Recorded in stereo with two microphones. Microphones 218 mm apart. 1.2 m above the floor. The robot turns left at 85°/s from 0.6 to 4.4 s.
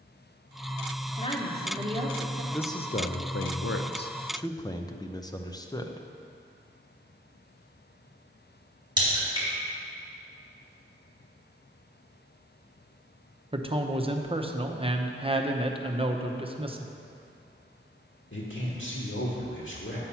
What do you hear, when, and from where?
1.2 s a woman speaking: 35° left, 1.1 m; by 2.4 s 70° right, 1.1 m
2.5 s a man speaking: straight behind, 0.6 m; by 6.1 s 20° left, 0.6 m
9.0 s a crack: 20° right (ahead or behind), 2.5 m
13.5 s a man speaking: 25° right (ahead or behind), 0.7 m
18.3 s a man speaking: 80° left, 1.3 m